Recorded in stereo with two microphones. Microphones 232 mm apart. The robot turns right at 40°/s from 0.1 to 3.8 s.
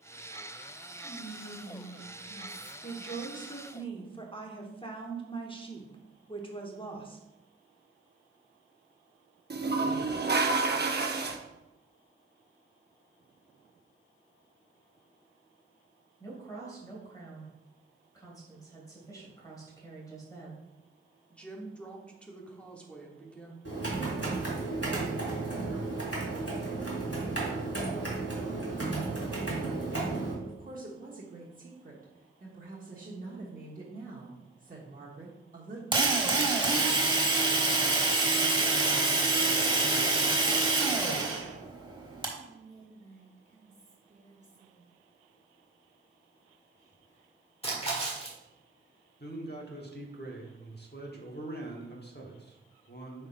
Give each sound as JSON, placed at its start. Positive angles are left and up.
{"t": 1.0, "sound": "whispering", "azimuth_deg": 35, "distance_m": 1.2}
{"t": 2.8, "sound": "a woman speaking", "azimuth_deg": 115, "distance_m": 1.0}
{"t": 9.5, "sound": "a toilet flushing", "side_deg": -45, "distance_m": 0.7}
{"t": 16.2, "sound": "a woman speaking", "side_deg": 15, "distance_m": 2.5}
{"t": 21.3, "sound": "a woman speaking", "side_deg": 5, "distance_m": 1.1}
{"t": 23.6, "sound": "typing on a keyboard", "side_deg": 80, "distance_m": 2.0}
{"t": 30.4, "sound": "a woman speaking", "side_deg": -35, "distance_m": 1.2}
{"t": 35.9, "sound": "a drill", "side_deg": -20, "distance_m": 1.2}
{"t": 42.4, "sound": "whispering", "side_deg": -30, "distance_m": 0.8}
{"t": 47.6, "sound": "a splash", "side_deg": 25, "distance_m": 1.5}
{"t": 49.2, "sound": "a man speaking", "side_deg": 45, "distance_m": 1.1}